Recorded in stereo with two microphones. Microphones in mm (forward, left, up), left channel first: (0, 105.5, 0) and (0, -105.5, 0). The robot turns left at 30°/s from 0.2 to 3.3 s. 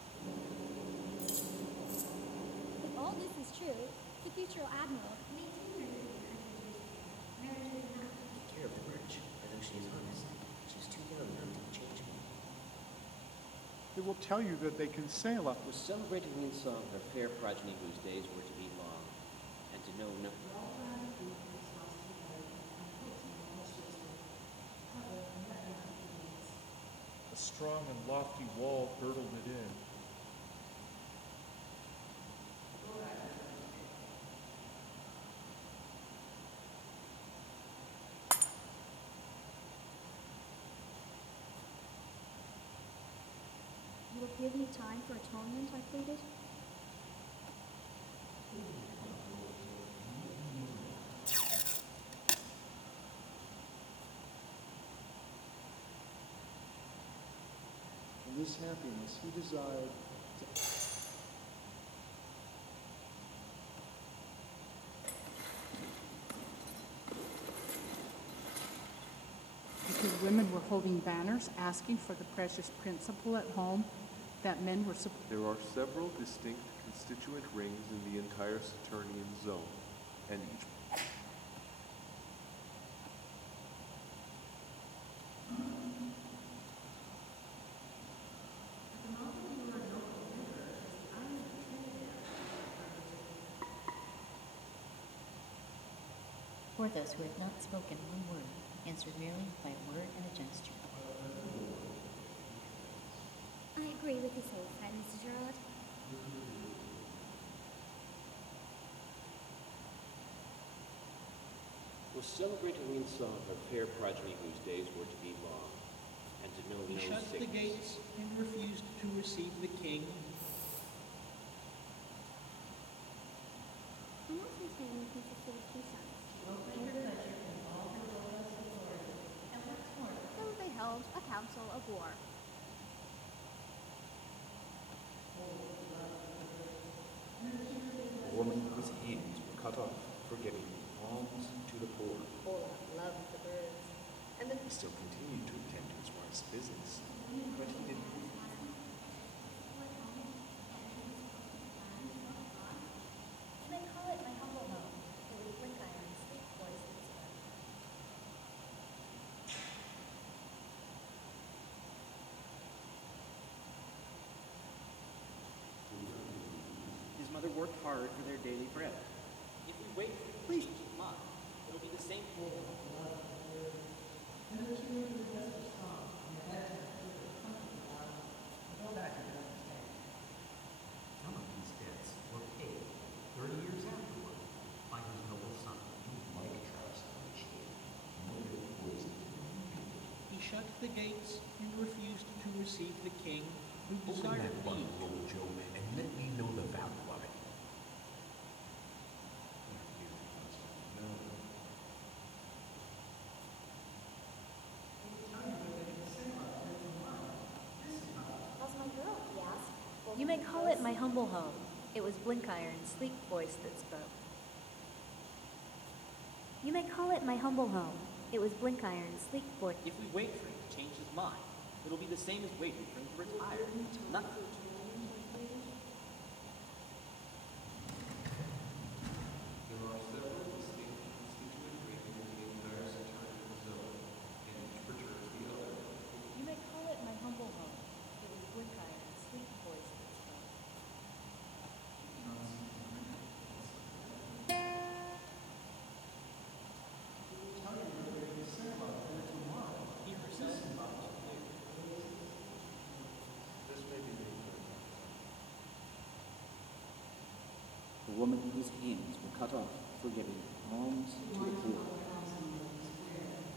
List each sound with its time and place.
1.2 s keys jangling: 70° left (ahead or behind), 3 m; by 2.1 s 45° left (ahead or behind), 3 m
2.8 s a woman speaking: 20° right (ahead or behind), 0.5 m; by 5.2 s 25° right (ahead or behind), 0.5 m
5.3 s a woman speaking: 70° right (ahead or behind), 5 m
8.3 s a man speaking: 60° right (ahead or behind), 3 m
14.0 s a man speaking: 5° right (ahead or behind), 0.5 m
15.6 s a man speaking: 25° right (ahead or behind), 0.9 m
20.4 s a woman speaking: 15° right (ahead or behind), 9 m
27.3 s a man speaking: 30° left (ahead or behind), 0.6 m
32.7 s a man speaking: 45° right (ahead or behind), 7 m
38.3 s breaking glass: 10° right (ahead or behind), 0.6 m
44.1 s a woman speaking: centre (ahead or behind), 0.7 m
48.5 s a man speaking: 20° right (ahead or behind), 4 m
51.3 s tape being pulled: 5° left (ahead or behind), 0.6 m
58.2 s a man speaking: 25° right (ahead or behind), 0.9 m
60.5 s breaking glass: 15° right (ahead or behind), 9 m
65.0 s dishes clattering: 75° right (ahead or behind), 2.5 m
69.9 s a woman speaking: 15° left (ahead or behind), 0.5 m
75.3 s a man speaking: 15° right (ahead or behind), 0.7 m
80.8 s a crack: 40° right (ahead or behind), 0.6 m
85.5 s hammering: 5° left (ahead or behind), 4.5 m
88.9 s a woman speaking: 80° right, 5.5 m
92.2 s a gunshot: 30° right (ahead or behind), 7 m
93.6 s frying: 20° right (ahead or behind), 1.9 m
96.8 s a woman speaking: 30° left (ahead or behind), 0.9 m
100.9 s a man speaking: centre (ahead or behind), 7 m
103.8 s a woman speaking: 40° right (ahead or behind), 1.0 m
106.0 s a man speaking: 25° right (ahead or behind), 6 m
112.1 s a man speaking: 30° right (ahead or behind), 1.3 m
116.9 s a man speaking: 50° right (ahead or behind), 1.5 m
120.3 s a hiss: 25° left (ahead or behind), 5.5 m
124.3 s a woman speaking: 25° right (ahead or behind), 0.9 m
126.3 s a woman speaking: 40° right (ahead or behind), 3.5 m
130.4 s a woman speaking: 15° left (ahead or behind), 0.5 m
135.3 s a woman speaking: 80° right, 5.5 m
138.2 s a man speaking: 5° left (ahead or behind), 2 m
142.4 s a woman speaking: 5° left (ahead or behind), 2 m
144.7 s a man speaking: 35° right (ahead or behind), 1.9 m
147.0 s a woman speaking: 25° right (ahead or behind), 6.5 m
153.6 s a woman speaking: 20° right (ahead or behind), 2.5 m
159.4 s tearing paper: 65° right (ahead or behind), 9 m
165.9 s a man speaking: 15° right (ahead or behind), 9.5 m
167.2 s a man speaking: 15° right (ahead or behind), 1.1 m
169.7 s a man speaking: 25° right (ahead or behind), 2 m
172.3 s a woman speaking: 20° left (ahead or behind), 6.5 m
178.7 s a man speaking: 15° right (ahead or behind), 5.5 m
181.2 s a man speaking: 20° right (ahead or behind), 3.5 m
185.9 s a man speaking: 5° left (ahead or behind), 5 m
190.3 s a man speaking: 50° right (ahead or behind), 1.2 m
194.1 s a man speaking: 15° left (ahead or behind), 2 m
199.7 s a man speaking: 45° right (ahead or behind), 2.5 m
205.0 s a man speaking: 35° right (ahead or behind), 8 m
208.6 s a woman speaking: 25° right (ahead or behind), 2.5 m
210.2 s a woman speaking: centre (ahead or behind), 0.9 m
216.6 s a woman speaking: 10° left (ahead or behind), 0.6 m
219.8 s a man speaking: 20° right (ahead or behind), 1.1 m
223.2 s a woman speaking: 50° right (ahead or behind), 2 m
227.4 s a cupboard door: 55° right (ahead or behind), 4.5 m
229.7 s a man speaking: 50° right (ahead or behind), 6 m
236.3 s a woman speaking: 25° left (ahead or behind), 1.1 m
242.0 s a man speaking: 80° right, 7.5 m
244.5 s a guitar: 25° right (ahead or behind), 0.8 m
247.3 s a man speaking: 25° right (ahead or behind), 5 m
250.1 s a man speaking: 55° right (ahead or behind), 3 m
251.6 s a woman speaking: 75° right (ahead or behind), 5.5 m
253.7 s a man speaking: 35° right (ahead or behind), 3 m
258.1 s a man speaking: 25° right (ahead or behind), 1.0 m
261.2 s a woman speaking: 45° right (ahead or behind), 7 m